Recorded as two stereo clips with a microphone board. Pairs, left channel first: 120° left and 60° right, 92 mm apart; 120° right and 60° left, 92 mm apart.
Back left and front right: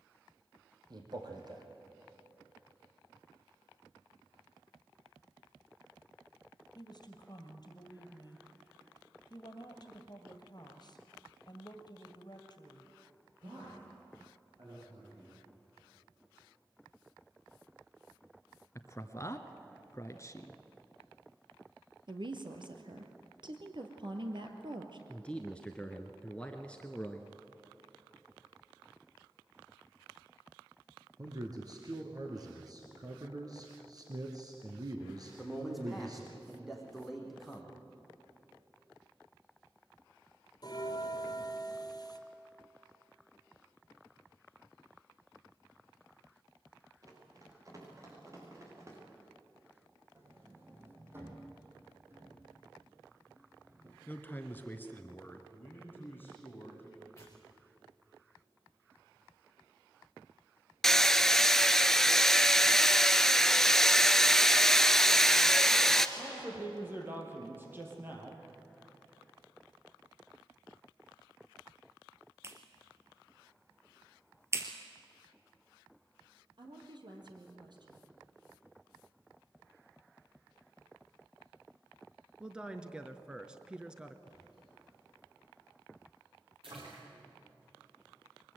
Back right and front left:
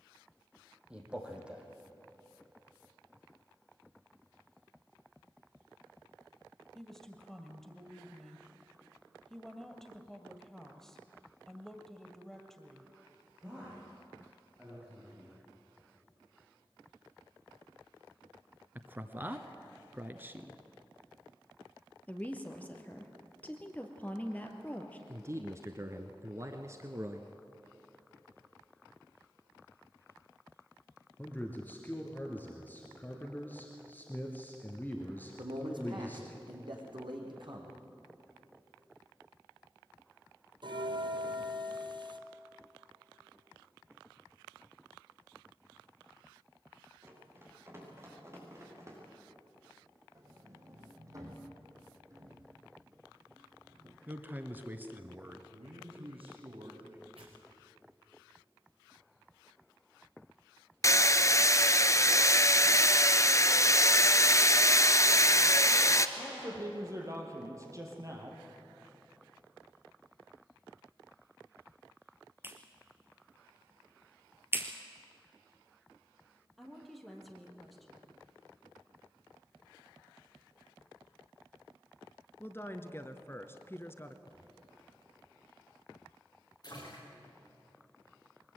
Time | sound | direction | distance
0.9 | a man speaking | 20° right | 3.5 m
6.8 | a woman speaking | 150° left | 2 m
13.4 | a man speaking | 25° right | 7.5 m
18.8 | a man speaking | 110° left | 1.2 m
22.1 | a woman speaking | 50° right | 2 m
25.1 | a man speaking | 55° left | 1.2 m
31.2 | a man speaking | 60° right | 2 m
35.4 | a man speaking | 30° left | 4.5 m
40.6 | a bell | 85° left | 1.3 m
47.0 | running footsteps | 5° right | 7.5 m
50.1 | a sliding door | 5° left | 4 m
54.1 | a man speaking | 90° left | 1.6 m
55.5 | a man speaking | 55° left | 7.5 m
57.1 | tearing paper | 60° left | 4.5 m
60.8 | hammering | 155° right | 0.7 m
66.2 | a man speaking | 10° left | 4 m
72.4 | a clap | 5° right | 2.5 m
76.6 | a woman speaking | 30° right | 3.5 m
82.4 | a woman speaking | 125° right | 1.2 m
84.3 | a splash | 75° right | 7 m